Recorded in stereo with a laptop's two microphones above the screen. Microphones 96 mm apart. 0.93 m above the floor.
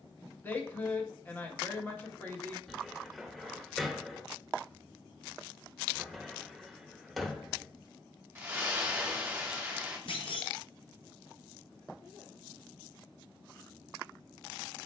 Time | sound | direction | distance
0.4 | a woman speaking | 20° left (ahead or behind) | 1.0 m
2.7 | a cupboard door | centre (ahead or behind) | 0.8 m
8.3 | a splash | 20° right (ahead or behind) | 1.2 m
10.1 | a clunk | 65° left (ahead or behind) | 0.7 m